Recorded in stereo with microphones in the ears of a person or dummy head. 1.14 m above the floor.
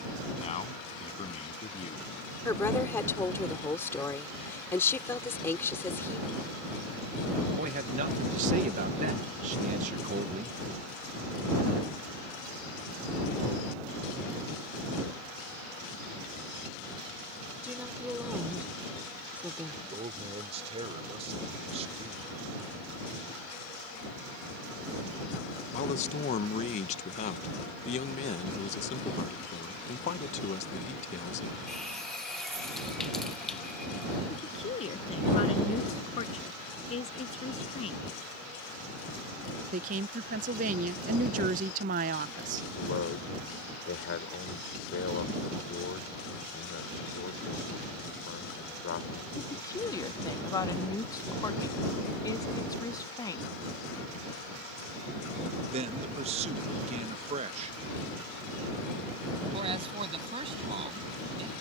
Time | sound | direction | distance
0.4 | a man speaking | 40° left (ahead or behind) | ?
2.5 | a woman speaking | 15° left (ahead or behind) | ?
7.6 | a man speaking | 45° right (ahead or behind) | ?
17.6 | a woman speaking | 10° right (ahead or behind) | ?
19.8 | a man speaking | 40° right (ahead or behind) | ?
25.7 | a man speaking | 40° left (ahead or behind) | ?
31.7 | a running tap | 5° left (ahead or behind) | ?
34.3 | a woman speaking | 40° left (ahead or behind) | ?
39.7 | a woman speaking | 45° right (ahead or behind) | ?
42.7 | a man speaking | 65° left (ahead or behind) | ?
49.4 | a woman speaking | 25° left (ahead or behind) | ?
55.7 | a man speaking | 40° right (ahead or behind) | ?
59.5 | a man speaking | 35° right (ahead or behind) | ?